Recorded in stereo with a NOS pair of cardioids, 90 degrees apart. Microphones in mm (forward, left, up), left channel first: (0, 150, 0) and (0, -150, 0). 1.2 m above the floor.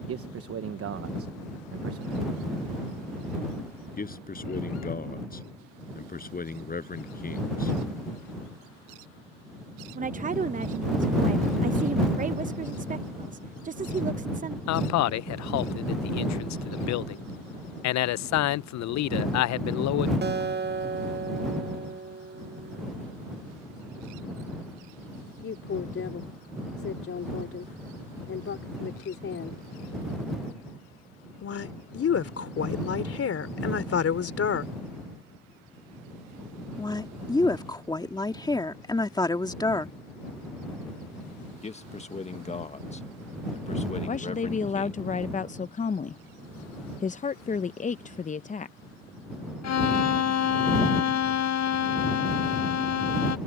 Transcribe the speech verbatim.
Gifts persuading gods and persuading Gifts persuading gods and persuading reverend kings. When I try to imagine him as a pirate, I see him with gray whiskers and spectacles, just as he looks in Sun. Our party had halted at the entrance to the building, and at a sign from the leader, I had been lowered. You poor devil, said John Thornton, and Buck licked his hand. Why, you have quite light hair, and I thought it was dark. Why, you have quite light hair, and I thought it was dark. Gifts persuading gods, persuading. Why should they be allowed to ride about so calmly? His heart fairly ached for the attack.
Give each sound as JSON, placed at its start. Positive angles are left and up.
{"t": 0.1, "sound": "a man speaking", "azimuth_deg": -50}
{"t": 4.0, "sound": "a man speaking", "azimuth_deg": 30}
{"t": 9.9, "sound": "a woman speaking", "azimuth_deg": -25}
{"t": 14.7, "sound": "a man speaking", "azimuth_deg": 65}
{"t": 20.2, "sound": "a guitar", "azimuth_deg": -35}
{"t": 25.4, "sound": "a woman speaking", "azimuth_deg": 45}
{"t": 31.4, "sound": "a woman speaking", "azimuth_deg": 50}
{"t": 36.8, "sound": "a woman speaking", "azimuth_deg": 15}
{"t": 41.6, "sound": "a man speaking", "azimuth_deg": 25}
{"t": 44.1, "sound": "a woman speaking", "azimuth_deg": 25}
{"t": 49.6, "sound": "a violin", "azimuth_deg": 60}